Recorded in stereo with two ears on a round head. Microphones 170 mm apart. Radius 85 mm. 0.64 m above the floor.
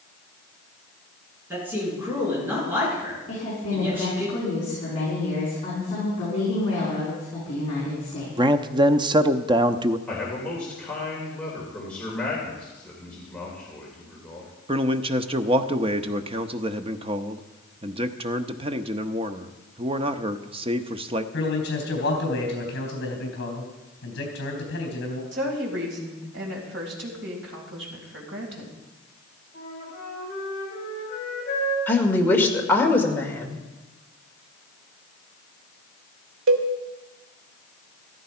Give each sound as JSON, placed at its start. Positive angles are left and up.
{"t": 1.5, "sound": "a man speaking", "side_deg": -10, "distance_m": 9.0}
{"t": 3.3, "sound": "a woman speaking", "side_deg": 30, "distance_m": 5.5}
{"t": 8.4, "sound": "a man speaking", "side_deg": -25, "distance_m": 0.5}
{"t": 10.1, "sound": "a man speaking", "side_deg": 5, "distance_m": 3.0}
{"t": 14.7, "sound": "a man speaking", "side_deg": -30, "distance_m": 0.7}
{"t": 21.3, "sound": "a man speaking", "side_deg": 60, "distance_m": 3.5}
{"t": 25.3, "sound": "a woman speaking", "side_deg": -70, "distance_m": 3.5}
{"t": 29.5, "sound": "a flute", "side_deg": 45, "distance_m": 4.5}
{"t": 31.9, "sound": "a woman speaking", "side_deg": 10, "distance_m": 2.0}
{"t": 36.5, "sound": "a cowbell", "side_deg": -75, "distance_m": 1.7}